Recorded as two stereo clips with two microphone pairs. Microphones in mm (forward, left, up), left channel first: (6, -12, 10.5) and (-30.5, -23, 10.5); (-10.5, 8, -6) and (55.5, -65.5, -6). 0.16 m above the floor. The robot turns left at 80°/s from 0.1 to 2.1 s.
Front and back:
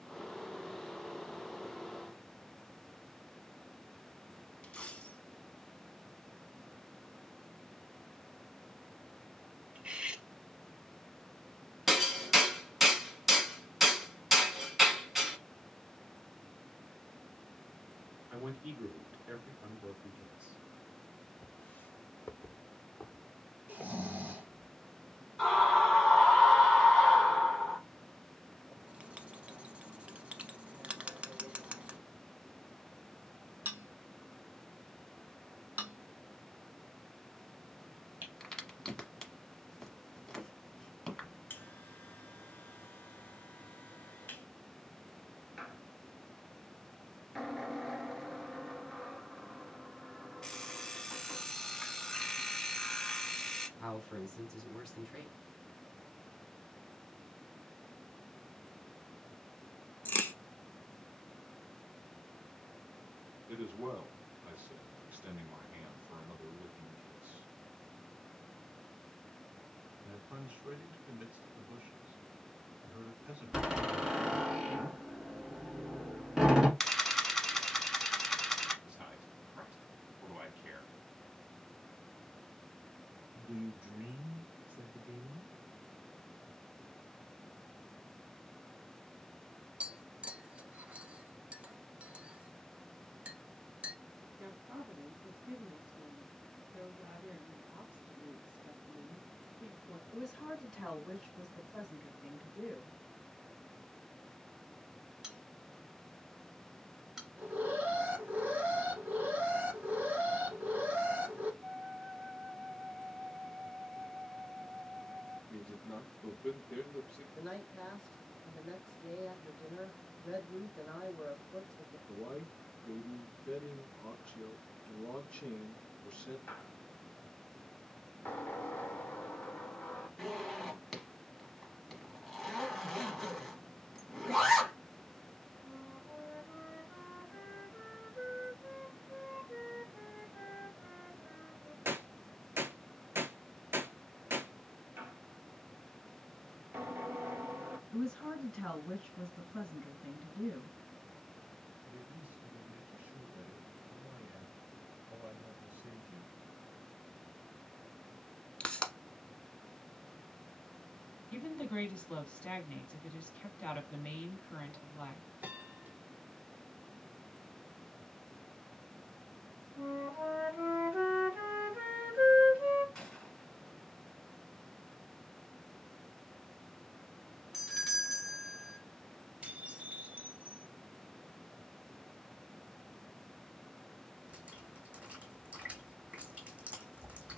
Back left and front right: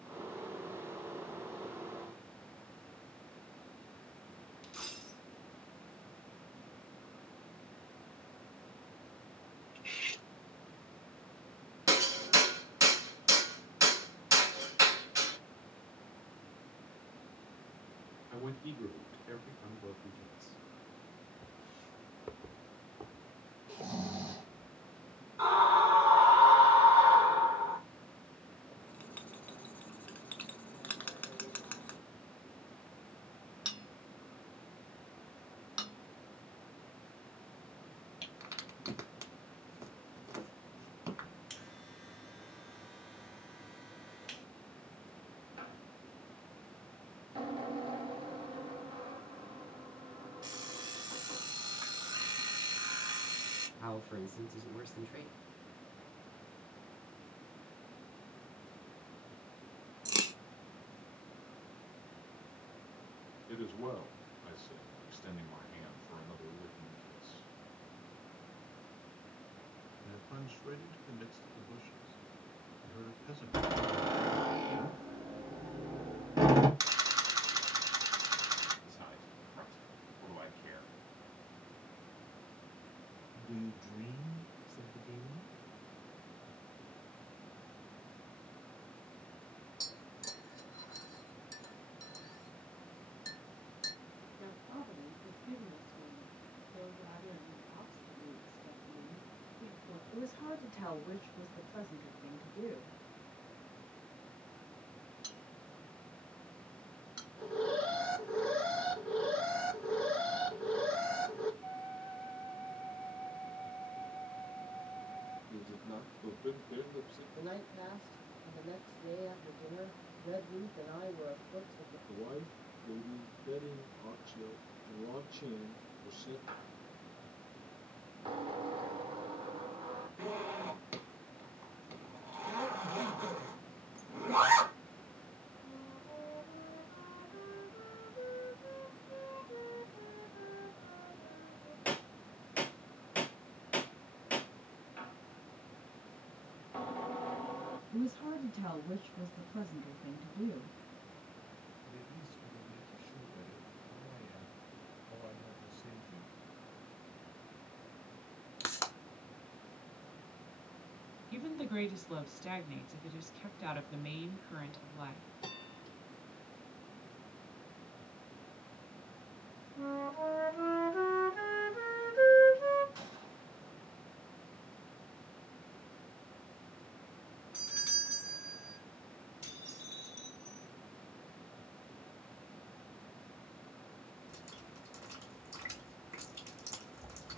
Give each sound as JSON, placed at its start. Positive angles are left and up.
{"t": 4.6, "sound": "a dropped coin", "azimuth_deg": 45, "distance_m": 0.6}
{"t": 9.8, "sound": "cutlery clinking", "azimuth_deg": -145, "distance_m": 0.6}
{"t": 11.9, "sound": "hammering", "azimuth_deg": -85, "distance_m": 1.0}
{"t": 18.3, "sound": "a man speaking", "azimuth_deg": -105, "distance_m": 2.0}
{"t": 21.4, "sound": "footsteps", "azimuth_deg": 60, "distance_m": 0.9}
{"t": 23.7, "sound": "snoring", "azimuth_deg": -120, "distance_m": 1.2}
{"t": 25.4, "sound": "a scream", "azimuth_deg": -50, "distance_m": 1.4}
{"t": 28.7, "sound": "writing", "azimuth_deg": -160, "distance_m": 0.6}
{"t": 33.6, "sound": "a bell", "azimuth_deg": -125, "distance_m": 1.7}
{"t": 38.4, "sound": "a crack", "azimuth_deg": -55, "distance_m": 1.1}
{"t": 41.5, "sound": "a buzzer", "azimuth_deg": 40, "distance_m": 0.6}
{"t": 45.6, "sound": "a squeak", "azimuth_deg": -75, "distance_m": 0.9}
{"t": 50.4, "sound": "an alarm clock", "azimuth_deg": -55, "distance_m": 0.6}
{"t": 53.8, "sound": "a man speaking", "azimuth_deg": 85, "distance_m": 1.6}
{"t": 60.0, "sound": "a crack", "azimuth_deg": -10, "distance_m": 0.7}
{"t": 63.5, "sound": "a man speaking", "azimuth_deg": -150, "distance_m": 1.6}
{"t": 70.0, "sound": "a man speaking", "azimuth_deg": -140, "distance_m": 1.9}
{"t": 73.5, "sound": "a door slam", "azimuth_deg": -90, "distance_m": 1.8}
{"t": 76.8, "sound": "a camera shutter", "azimuth_deg": -65, "distance_m": 0.8}
{"t": 78.8, "sound": "a man speaking", "azimuth_deg": -100, "distance_m": 2.5}
{"t": 83.3, "sound": "a man speaking", "azimuth_deg": -120, "distance_m": 2.0}
{"t": 89.8, "sound": "tapping", "azimuth_deg": 165, "distance_m": 0.6}
{"t": 94.4, "sound": "a woman speaking", "azimuth_deg": -105, "distance_m": 1.8}
{"t": 100.1, "sound": "a woman speaking", "azimuth_deg": 105, "distance_m": 1.3}
{"t": 105.2, "sound": "a bell", "azimuth_deg": -90, "distance_m": 2.5}
{"t": 107.4, "sound": "an alarm", "azimuth_deg": -145, "distance_m": 1.2}
{"t": 111.6, "sound": "a flute", "azimuth_deg": -110, "distance_m": 1.9}
{"t": 115.5, "sound": "a man speaking", "azimuth_deg": -55, "distance_m": 1.9}
{"t": 117.3, "sound": "a man speaking", "azimuth_deg": -65, "distance_m": 2.5}
{"t": 122.1, "sound": "a man speaking", "azimuth_deg": -45, "distance_m": 1.9}
{"t": 126.5, "sound": "a squeak", "azimuth_deg": -15, "distance_m": 0.7}
{"t": 130.2, "sound": "a zipper", "azimuth_deg": -65, "distance_m": 1.0}
{"t": 135.6, "sound": "a flute", "azimuth_deg": 105, "distance_m": 0.8}
{"t": 141.8, "sound": "a gunshot", "azimuth_deg": -150, "distance_m": 0.5}
{"t": 145.0, "sound": "a squeak", "azimuth_deg": -150, "distance_m": 0.8}
{"t": 147.9, "sound": "a woman speaking", "azimuth_deg": -65, "distance_m": 2.5}
{"t": 151.8, "sound": "a man speaking", "azimuth_deg": -130, "distance_m": 1.9}
{"t": 158.6, "sound": "a pop", "azimuth_deg": 70, "distance_m": 0.7}
{"t": 161.3, "sound": "a woman speaking", "azimuth_deg": 30, "distance_m": 1.2}
{"t": 165.4, "sound": "a bell", "azimuth_deg": 170, "distance_m": 0.9}
{"t": 169.8, "sound": "a flute", "azimuth_deg": -155, "distance_m": 2.0}
{"t": 172.9, "sound": "a gunshot", "azimuth_deg": -55, "distance_m": 1.6}
{"t": 177.5, "sound": "a doorbell", "azimuth_deg": -100, "distance_m": 1.4}
{"t": 179.4, "sound": "dishes clattering", "azimuth_deg": -105, "distance_m": 2.5}
{"t": 184.3, "sound": "dripping", "azimuth_deg": -110, "distance_m": 2.0}